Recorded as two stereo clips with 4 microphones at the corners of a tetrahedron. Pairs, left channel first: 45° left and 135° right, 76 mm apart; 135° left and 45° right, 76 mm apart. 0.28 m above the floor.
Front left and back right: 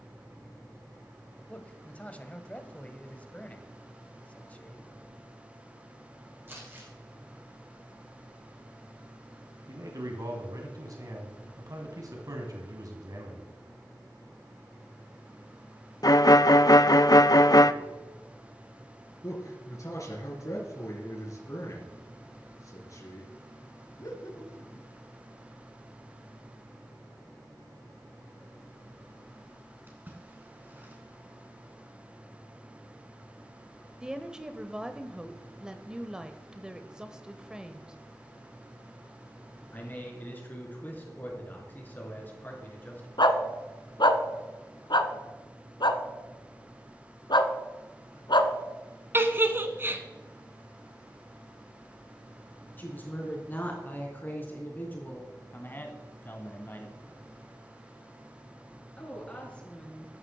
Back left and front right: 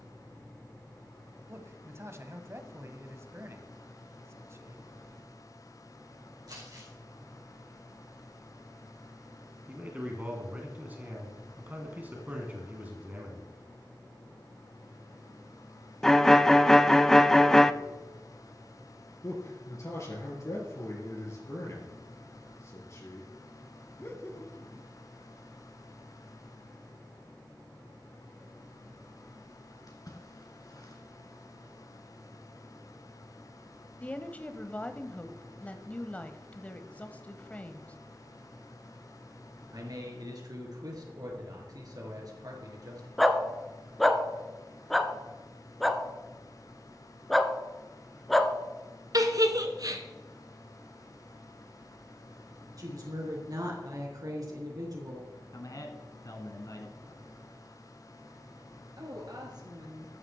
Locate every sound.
1.5 s a man speaking: 15° right, 1.4 m
6.5 s crumpling: 70° right, 6 m
9.7 s a man speaking: 105° right, 2.5 m
16.0 s a violin: 55° left, 0.5 m
19.2 s a man speaking: 90° left, 4 m
24.0 s laughter: 80° left, 1.6 m
29.9 s a splash: 165° left, 3 m
34.0 s a woman speaking: 165° left, 0.9 m
39.7 s a man speaking: 20° right, 4 m
43.2 s a dog barking: 45° left, 1.0 m
49.1 s a giggle: 75° right, 1.2 m
52.8 s a woman speaking: 15° right, 4.5 m
55.5 s a man speaking: 105° left, 2 m
59.0 s a woman speaking: 25° right, 4.5 m